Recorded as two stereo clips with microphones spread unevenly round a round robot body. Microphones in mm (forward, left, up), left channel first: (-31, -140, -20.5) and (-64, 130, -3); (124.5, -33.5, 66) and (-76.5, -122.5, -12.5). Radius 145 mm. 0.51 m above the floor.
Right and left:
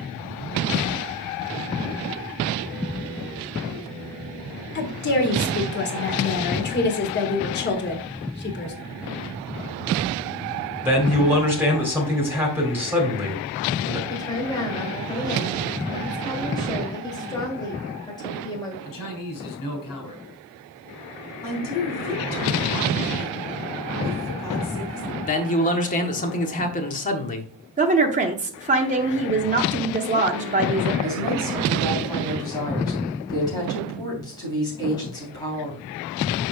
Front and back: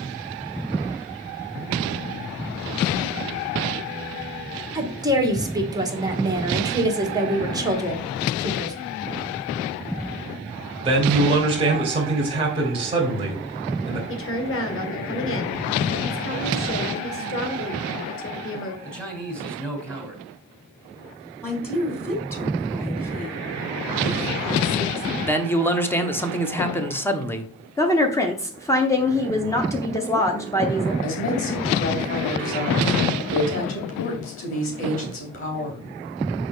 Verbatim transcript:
How dare you speak to us in that manner and treat us as though we were children, Keepers? Then you will understand that something has happened suddenly. He turned round on the coming in. His countenance showed his strongly activity among the Chinese is no coward. I do think to. Then he will understand that something has happened suddenly. Governor Prince, finding he was not to be dislodged by these... As men seem to gratify their desires, they attach importance to these agents of power.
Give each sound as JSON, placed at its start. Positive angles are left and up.
{"t": 4.8, "sound": "a woman speaking", "azimuth_deg": -110, "distance_m": 1.7}
{"t": 10.8, "sound": "a man speaking", "azimuth_deg": 180, "distance_m": 1.7}
{"t": 14.1, "sound": "a woman speaking", "azimuth_deg": -10, "distance_m": 2.0}
{"t": 18.8, "sound": "a man speaking", "azimuth_deg": -65, "distance_m": 3.0}
{"t": 21.4, "sound": "a woman speaking", "azimuth_deg": -60, "distance_m": 3.5}
{"t": 25.2, "sound": "a man speaking", "azimuth_deg": -85, "distance_m": 1.1}
{"t": 27.8, "sound": "a woman speaking", "azimuth_deg": 130, "distance_m": 0.7}
{"t": 31.0, "sound": "a woman speaking", "azimuth_deg": -5, "distance_m": 3.5}